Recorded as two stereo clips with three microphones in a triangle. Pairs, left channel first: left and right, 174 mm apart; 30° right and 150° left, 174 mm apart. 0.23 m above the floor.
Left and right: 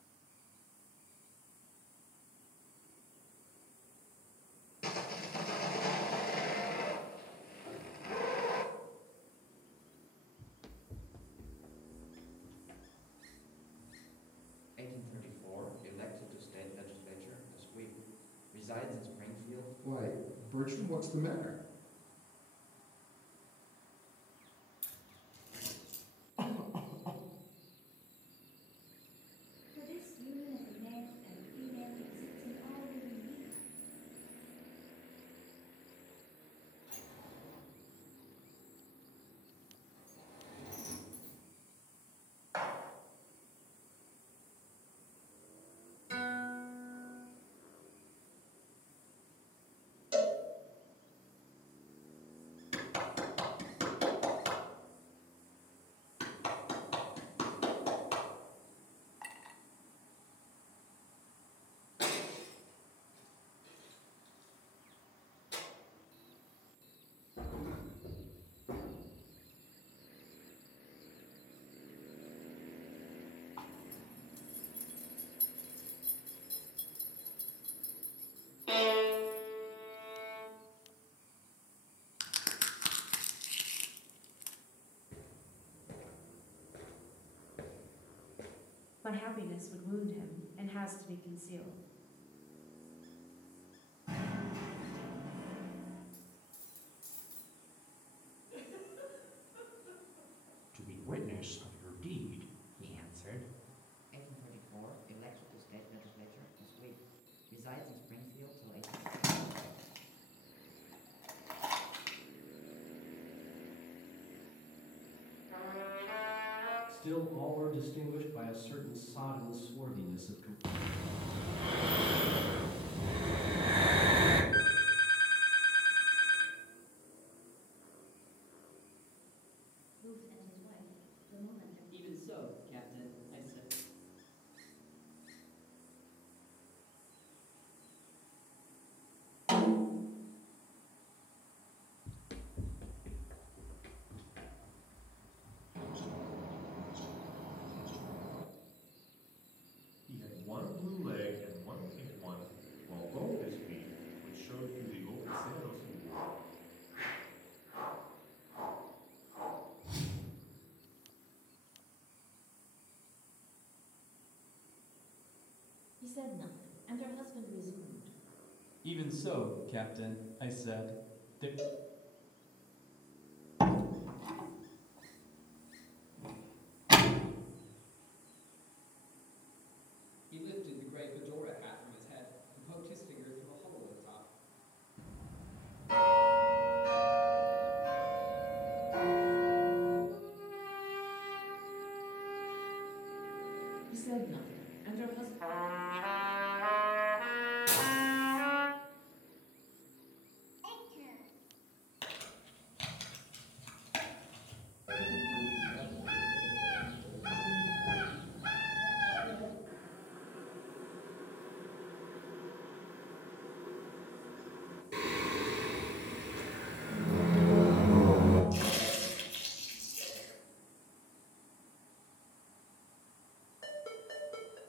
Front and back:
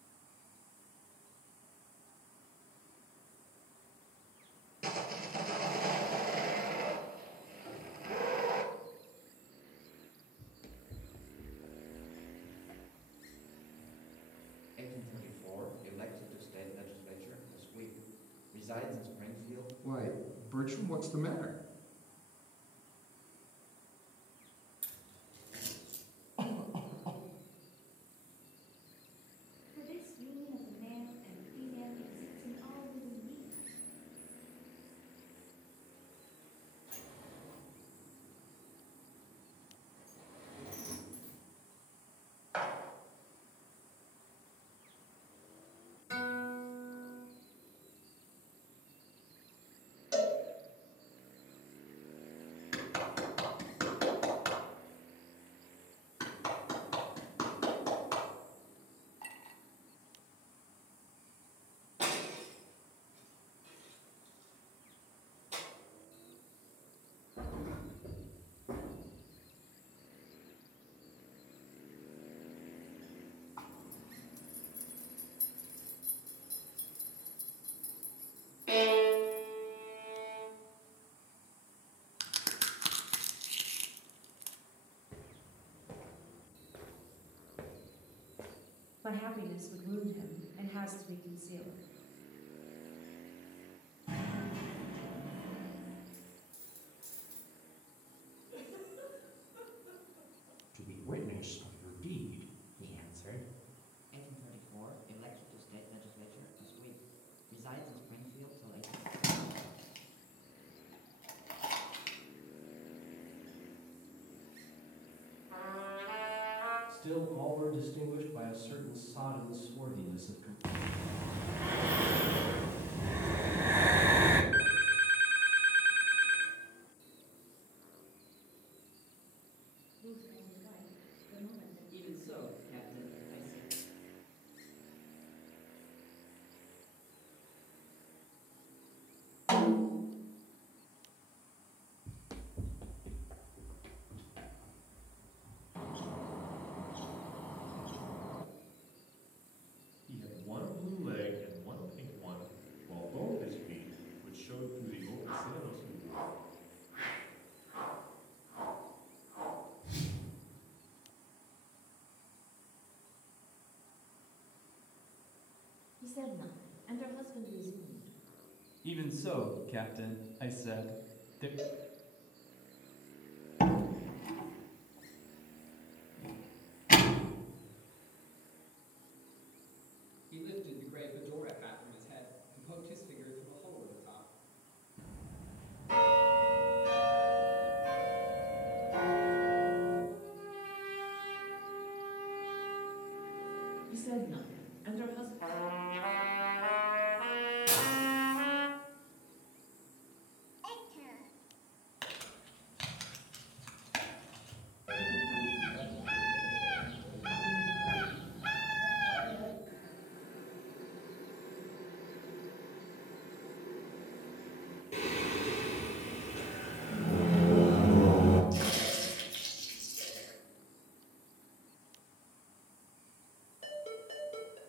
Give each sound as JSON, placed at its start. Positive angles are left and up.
{"t": 4.8, "sound": "sawing", "azimuth_deg": 115, "distance_m": 0.9}
{"t": 7.6, "sound": "a piano", "azimuth_deg": 50, "distance_m": 2.5}
{"t": 10.4, "sound": "running footsteps", "azimuth_deg": -15, "distance_m": 0.6}
{"t": 14.8, "sound": "a man speaking", "azimuth_deg": 105, "distance_m": 3.5}
{"t": 19.8, "sound": "a man speaking", "azimuth_deg": -115, "distance_m": 2.0}
{"t": 24.8, "sound": "scissors", "azimuth_deg": 140, "distance_m": 3.0}
{"t": 26.4, "sound": "a cough", "azimuth_deg": -160, "distance_m": 1.4}
{"t": 29.8, "sound": "a woman speaking", "azimuth_deg": 50, "distance_m": 1.8}
{"t": 33.5, "sound": "a clink", "azimuth_deg": 100, "distance_m": 4.0}
{"t": 36.9, "sound": "a sliding door", "azimuth_deg": 90, "distance_m": 3.5}
{"t": 42.5, "sound": "a gunshot", "azimuth_deg": -135, "distance_m": 1.4}
{"t": 46.1, "sound": "a guitar", "azimuth_deg": -140, "distance_m": 2.5}
{"t": 50.1, "sound": "a cowbell", "azimuth_deg": -145, "distance_m": 2.0}
{"t": 52.7, "sound": "a clap", "azimuth_deg": -140, "distance_m": 2.5}
{"t": 56.2, "sound": "a clap", "azimuth_deg": 40, "distance_m": 2.5}
{"t": 59.2, "sound": "a clink", "azimuth_deg": 0, "distance_m": 1.1}
{"t": 62.0, "sound": "breaking glass", "azimuth_deg": 100, "distance_m": 2.5}
{"t": 67.4, "sound": "a thud", "azimuth_deg": 105, "distance_m": 3.5}
{"t": 73.6, "sound": "a zipper", "azimuth_deg": 35, "distance_m": 1.0}
{"t": 78.7, "sound": "a violin", "azimuth_deg": 145, "distance_m": 1.9}
{"t": 82.2, "sound": "a crack", "azimuth_deg": 110, "distance_m": 0.6}
{"t": 85.1, "sound": "footsteps", "azimuth_deg": 65, "distance_m": 3.5}
{"t": 89.0, "sound": "a woman speaking", "azimuth_deg": 145, "distance_m": 0.9}
{"t": 94.1, "sound": "knocking", "azimuth_deg": -155, "distance_m": 1.5}
{"t": 96.1, "sound": "a dropped coin", "azimuth_deg": 120, "distance_m": 3.0}
{"t": 98.5, "sound": "a giggle", "azimuth_deg": 100, "distance_m": 3.5}
{"t": 100.7, "sound": "a woman speaking", "azimuth_deg": -20, "distance_m": 1.2}
{"t": 104.1, "sound": "a man speaking", "azimuth_deg": 100, "distance_m": 1.9}
{"t": 108.8, "sound": "a bell", "azimuth_deg": -20, "distance_m": 1.3}
{"t": 115.5, "sound": "a trumpet", "azimuth_deg": 90, "distance_m": 4.0}
{"t": 116.9, "sound": "a man speaking", "azimuth_deg": 120, "distance_m": 1.4}
{"t": 120.6, "sound": "breathing", "azimuth_deg": -135, "distance_m": 1.1}
{"t": 124.5, "sound": "a phone ringing", "azimuth_deg": 90, "distance_m": 0.9}
{"t": 130.0, "sound": "a woman speaking", "azimuth_deg": 80, "distance_m": 3.5}
{"t": 131.9, "sound": "a man speaking", "azimuth_deg": 45, "distance_m": 2.5}
{"t": 133.7, "sound": "a dropped coin", "azimuth_deg": -75, "distance_m": 0.8}
{"t": 139.5, "sound": "a snare drum", "azimuth_deg": -100, "distance_m": 2.0}
{"t": 142.1, "sound": "running footsteps", "azimuth_deg": 80, "distance_m": 0.6}
{"t": 145.8, "sound": "a bird", "azimuth_deg": -110, "distance_m": 0.6}
{"t": 150.1, "sound": "a man speaking", "azimuth_deg": -165, "distance_m": 2.5}
{"t": 155.2, "sound": "a whoosh", "azimuth_deg": 110, "distance_m": 3.5}
{"t": 159.8, "sound": "a whoosh", "azimuth_deg": -30, "distance_m": 2.5}
{"t": 166.0, "sound": "a woman speaking", "azimuth_deg": -135, "distance_m": 1.5}
{"t": 168.8, "sound": "a man speaking", "azimuth_deg": 40, "distance_m": 1.2}
{"t": 171.6, "sound": "a cowbell", "azimuth_deg": 70, "distance_m": 1.6}
{"t": 173.6, "sound": "a door slam", "azimuth_deg": -30, "distance_m": 1.0}
{"t": 180.3, "sound": "a man speaking", "azimuth_deg": 130, "distance_m": 4.0}
{"t": 185.0, "sound": "a bell", "azimuth_deg": 115, "distance_m": 2.5}
{"t": 190.1, "sound": "a trumpet", "azimuth_deg": 55, "distance_m": 1.9}
{"t": 193.9, "sound": "a woman speaking", "azimuth_deg": 70, "distance_m": 3.5}
{"t": 195.4, "sound": "a trumpet", "azimuth_deg": -15, "distance_m": 1.7}
{"t": 197.7, "sound": "dishes clattering", "azimuth_deg": 105, "distance_m": 3.5}
{"t": 200.6, "sound": "a child speaking", "azimuth_deg": -115, "distance_m": 1.0}
{"t": 202.0, "sound": "crumpling", "azimuth_deg": 55, "distance_m": 1.7}
{"t": 204.9, "sound": "a scream", "azimuth_deg": -115, "distance_m": 1.7}
{"t": 209.7, "sound": "boiling", "azimuth_deg": -10, "distance_m": 1.0}
{"t": 214.9, "sound": "singing", "azimuth_deg": -80, "distance_m": 1.4}
{"t": 218.5, "sound": "a crack", "azimuth_deg": 40, "distance_m": 2.5}
{"t": 223.6, "sound": "a ringtone", "azimuth_deg": 20, "distance_m": 1.7}